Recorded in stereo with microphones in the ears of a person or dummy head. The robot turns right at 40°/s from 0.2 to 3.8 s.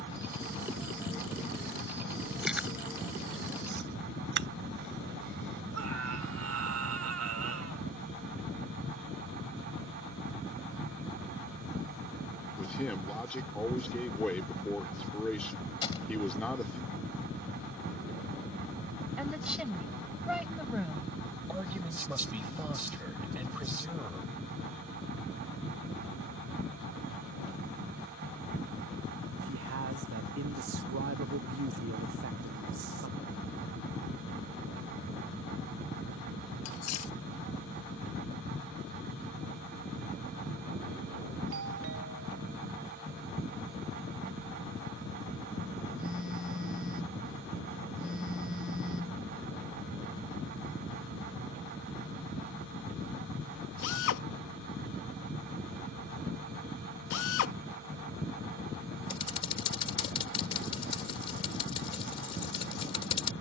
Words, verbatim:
With him, logic always gave way before inspiration. He was not a... And the chimney, right in the room. Arguments must be fostered and preserved. He has that indescribable beauty of effectiveness.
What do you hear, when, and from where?
2.4 s chewing: centre (ahead or behind); by 5.6 s 55° right (ahead or behind)
5.7 s a scream: 85° right
12.6 s a man speaking: 5° left (ahead or behind)
15.8 s a gunshot: 25° left (ahead or behind)
19.2 s a woman speaking: 5° right (ahead or behind)
21.5 s a man speaking: 10° right (ahead or behind)
29.4 s a man speaking: 60° right (ahead or behind)
36.6 s cutlery clinking: 85° left
41.5 s a doorbell: 70° right (ahead or behind)
46.0 s a phone buzzing: 5° right (ahead or behind)
53.8 s a drill: 75° left (ahead or behind)
59.1 s typing on a keyboard: 30° left (ahead or behind)